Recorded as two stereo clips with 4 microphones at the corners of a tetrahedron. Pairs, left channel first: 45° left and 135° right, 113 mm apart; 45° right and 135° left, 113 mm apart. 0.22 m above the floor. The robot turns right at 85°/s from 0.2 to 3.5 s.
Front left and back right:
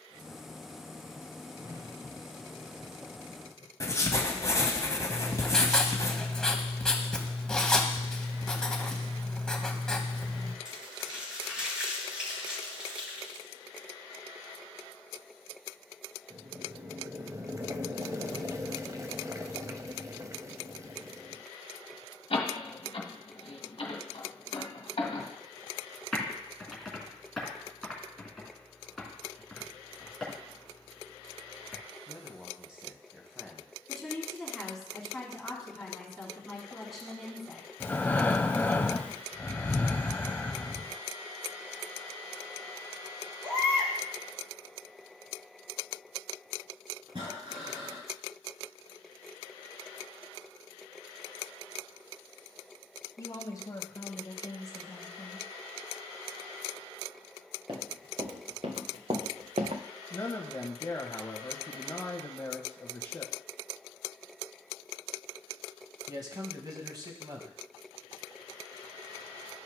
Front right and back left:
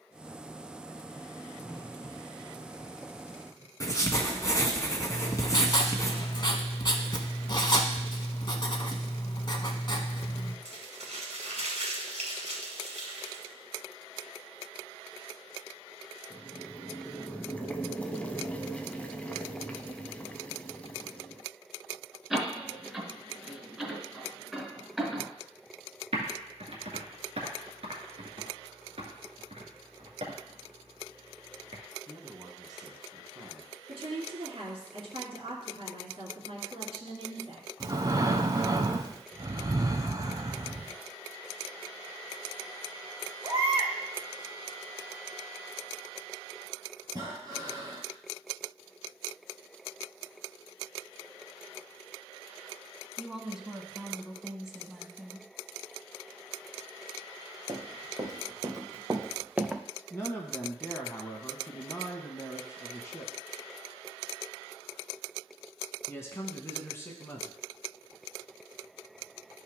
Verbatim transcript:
Returning to the house, I tried to occupy myself with my collection of insects. You always were valuable things in life. None of them dare, however, to deny the merit of the ship. He has come to visit her sick mother.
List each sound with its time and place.
1.6 s a crack: 55° left, 1.5 m; by 3.7 s 140° right, 1.5 m
3.8 s writing: straight ahead, 1.2 m
5.1 s writing: 35° right, 0.9 m
10.7 s crumpling: 145° left, 3 m
16.3 s boiling: 110° right, 0.6 m
22.3 s a door slam: 45° left, 1.6 m
26.1 s typing on a keyboard: 130° left, 1.9 m
32.1 s a man speaking: 145° left, 1.7 m
33.9 s a woman speaking: 135° left, 2.5 m
37.8 s breathing: 110° left, 0.5 m
43.4 s a baby crying: 175° right, 3 m
47.1 s breathing: 175° right, 2.5 m
53.2 s a woman speaking: 55° left, 1.1 m
57.7 s running footsteps: 175° right, 2 m; by 59.8 s 135° right, 0.7 m
60.1 s a man speaking: 5° right, 1.0 m
66.1 s a man speaking: 100° right, 1.3 m